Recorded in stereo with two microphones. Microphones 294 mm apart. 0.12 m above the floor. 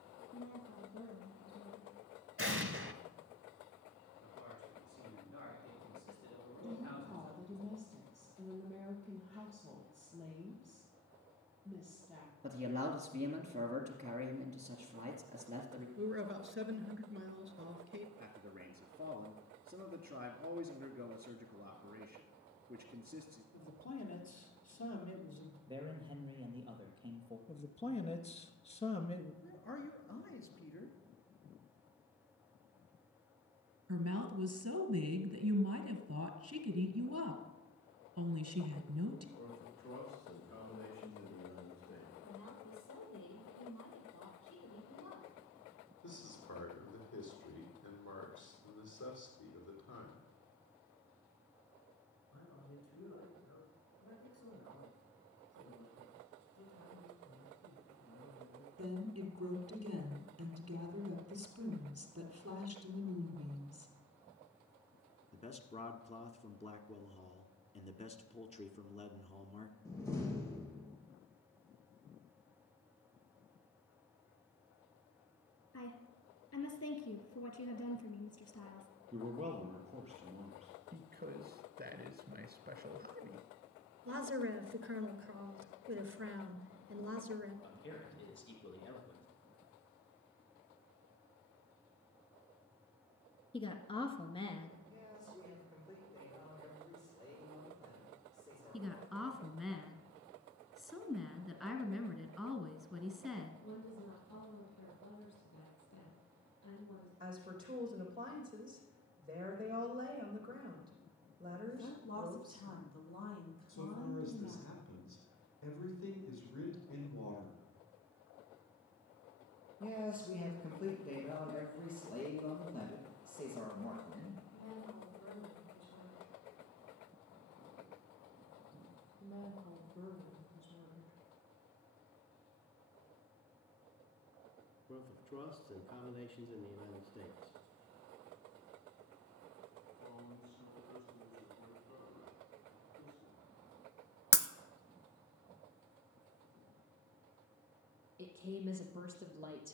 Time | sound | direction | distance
0.3 | a woman speaking | 55° left (ahead or behind) | 3 m
2.4 | an explosion | 45° right (ahead or behind) | 1.1 m
4.2 | a man speaking | 65° left (ahead or behind) | 8 m
6.6 | a woman speaking | centre (ahead or behind) | 3.5 m
12.4 | a man speaking | 20° right (ahead or behind) | 2.0 m
16.0 | a man speaking | 40° right (ahead or behind) | 1.4 m
18.2 | a man speaking | 30° right (ahead or behind) | 1.6 m
23.5 | a man speaking | 60° left (ahead or behind) | 3 m
25.7 | a man speaking | 15° right (ahead or behind) | 2.5 m
27.5 | a man speaking | 20° left (ahead or behind) | 1.4 m
29.4 | a man speaking | 40° left (ahead or behind) | 2.5 m
33.9 | a woman speaking | 55° right (ahead or behind) | 1.9 m
39.4 | a man speaking | 45° left (ahead or behind) | 7.5 m
42.2 | a woman speaking | 70° left (ahead or behind) | 4.5 m
46.0 | a man speaking | 75° left (ahead or behind) | 4 m
52.3 | a man speaking | 75° left (ahead or behind) | 6 m
58.8 | a woman speaking | 50° right (ahead or behind) | 3 m
65.3 | a man speaking | 20° left (ahead or behind) | 1.3 m
69.8 | a door slam | 10° left (ahead or behind) | 2 m
75.7 | a woman speaking | 50° left (ahead or behind) | 3 m
79.1 | a man speaking | 20° right (ahead or behind) | 2 m
80.9 | a man speaking | 30° right (ahead or behind) | 1.2 m
84.0 | a woman speaking | 45° right (ahead or behind) | 1.4 m
87.6 | a man speaking | 35° left (ahead or behind) | 3.5 m
93.5 | a woman speaking | 15° left (ahead or behind) | 1.7 m
94.9 | a man speaking | 10° left (ahead or behind) | 7.5 m
98.7 | a woman speaking | centre (ahead or behind) | 1.6 m
103.6 | a woman speaking | 65° left (ahead or behind) | 4.5 m
107.2 | a woman speaking | 15° right (ahead or behind) | 4.5 m
111.6 | a woman speaking | 55° left (ahead or behind) | 3.5 m
113.7 | a man speaking | 75° left (ahead or behind) | 5 m
119.8 | a man speaking | 25° left (ahead or behind) | 3.5 m
124.5 | a woman speaking | 70° left (ahead or behind) | 7.5 m
129.2 | a woman speaking | 20° left (ahead or behind) | 5 m
134.9 | a man speaking | 20° left (ahead or behind) | 1.7 m
139.9 | a man speaking | 65° left (ahead or behind) | 8.5 m
144.3 | breaking glass | 35° left (ahead or behind) | 0.5 m
148.2 | a woman speaking | 10° right (ahead or behind) | 3.5 m